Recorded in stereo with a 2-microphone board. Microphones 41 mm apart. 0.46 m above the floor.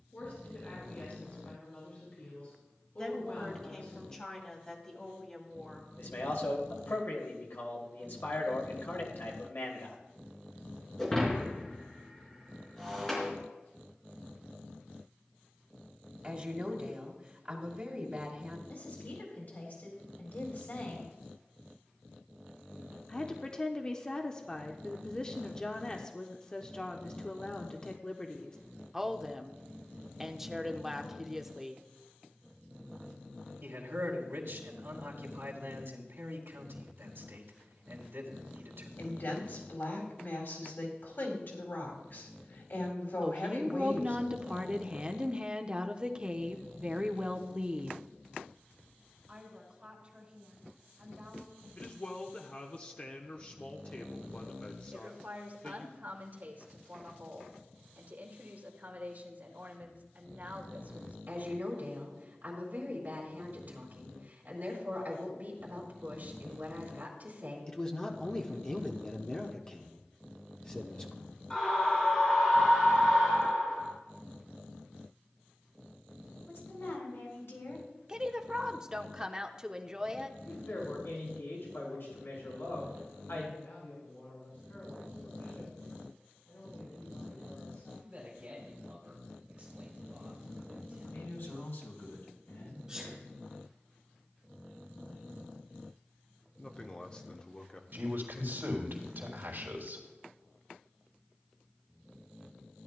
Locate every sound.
0.1 s a woman speaking: 50° left (ahead or behind), 4.5 m
3.0 s a woman speaking: 15° left (ahead or behind), 2 m
6.0 s a man speaking: 60° left (ahead or behind), 1.9 m
11.0 s breaking glass: 10° left (ahead or behind), 3 m
16.2 s a woman speaking: 30° right (ahead or behind), 1.6 m
18.7 s a woman speaking: 50° left (ahead or behind), 1.9 m
23.1 s a woman speaking: 15° left (ahead or behind), 0.7 m
28.9 s a woman speaking: 10° right (ahead or behind), 0.7 m
33.6 s a man speaking: 70° right (ahead or behind), 2.5 m
39.0 s a woman speaking: 65° left (ahead or behind), 3.5 m
43.2 s a woman speaking: 30° right (ahead or behind), 0.7 m
49.3 s a woman speaking: 25° right (ahead or behind), 4.5 m
51.8 s a man speaking: 30° left (ahead or behind), 0.7 m
54.9 s a woman speaking: 50° right (ahead or behind), 2 m
61.3 s a woman speaking: 40° right (ahead or behind), 3.5 m
67.7 s a man speaking: 20° left (ahead or behind), 0.9 m
71.5 s a scream: 20° left (ahead or behind), 5.5 m
76.5 s a woman speaking: 70° left (ahead or behind), 4 m
78.1 s a woman speaking: 20° right (ahead or behind), 0.7 m
80.5 s a woman speaking: 80° left, 4 m
83.6 s a man speaking: 75° left (ahead or behind), 4 m
88.0 s a man speaking: 25° right (ahead or behind), 3.5 m
91.1 s a man speaking: 75° left (ahead or behind), 4.5 m
92.9 s a sneeze: 20° right (ahead or behind), 6 m
96.6 s a man speaking: 20° left (ahead or behind), 0.8 m
97.9 s a man speaking: 60° right (ahead or behind), 3 m